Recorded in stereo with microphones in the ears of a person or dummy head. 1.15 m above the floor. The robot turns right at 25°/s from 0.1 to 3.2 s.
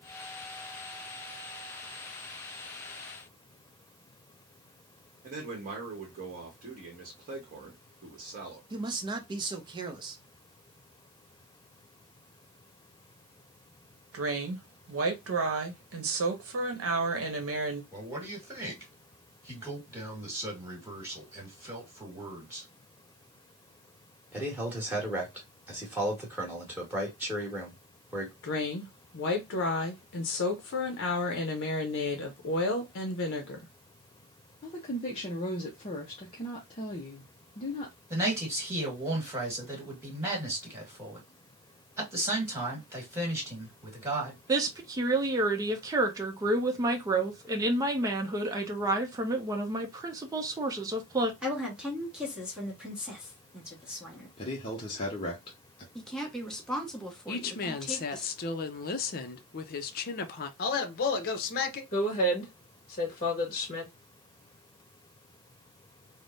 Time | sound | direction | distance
5.2 | a man speaking | 40° right (ahead or behind) | 1.2 m
8.7 | a man speaking | 20° right (ahead or behind) | 0.6 m
14.1 | a woman speaking | 60° right (ahead or behind) | 1.0 m
17.9 | a man speaking | 15° right (ahead or behind) | 1.5 m
24.3 | a man speaking | 5° right (ahead or behind) | 1.4 m
28.4 | a woman speaking | 60° left (ahead or behind) | 0.6 m
34.6 | a woman speaking | 30° left (ahead or behind) | 0.6 m
38.1 | a man speaking | 15° right (ahead or behind) | 1.6 m
44.5 | a woman speaking | 20° right (ahead or behind) | 0.6 m
51.4 | a woman speaking | 5° right (ahead or behind) | 1.2 m
54.4 | a man speaking | 30° left (ahead or behind) | 0.7 m
56.0 | a woman speaking | 5° left (ahead or behind) | 0.8 m
57.3 | a woman speaking | 45° left (ahead or behind) | 0.5 m
60.6 | a man speaking | 50° left (ahead or behind) | 0.8 m
61.9 | a woman speaking | 35° left (ahead or behind) | 1.1 m